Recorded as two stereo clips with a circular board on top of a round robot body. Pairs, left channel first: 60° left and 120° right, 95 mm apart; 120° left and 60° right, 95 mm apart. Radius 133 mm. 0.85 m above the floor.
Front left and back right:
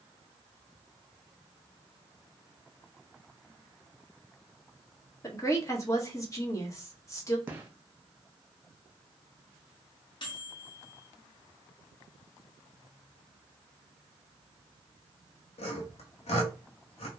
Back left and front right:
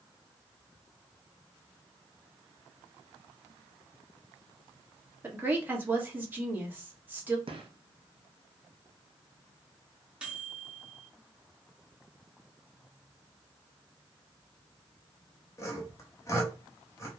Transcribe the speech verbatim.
But great as was his genius, still...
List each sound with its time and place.
5.2 s a woman speaking: 5° left, 1.5 m
7.5 s a gunshot: 50° right, 1.1 m
10.2 s a microwave: 20° left, 1.2 m
15.6 s sawing: 60° left, 0.8 m